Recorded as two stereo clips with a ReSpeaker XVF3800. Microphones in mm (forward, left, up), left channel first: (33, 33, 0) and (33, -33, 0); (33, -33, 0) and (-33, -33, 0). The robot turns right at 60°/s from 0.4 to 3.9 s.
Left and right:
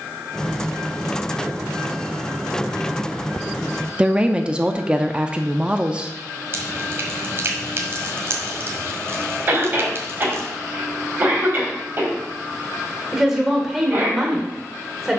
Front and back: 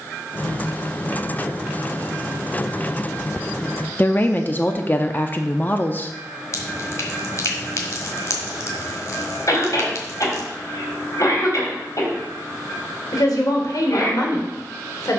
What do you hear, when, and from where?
4.0 s a woman speaking: 30° right, 0.6 m
6.5 s dripping: 40° right, 1.7 m
9.5 s a cough: 35° right, 3.5 m
13.1 s a woman speaking: 5° right, 2 m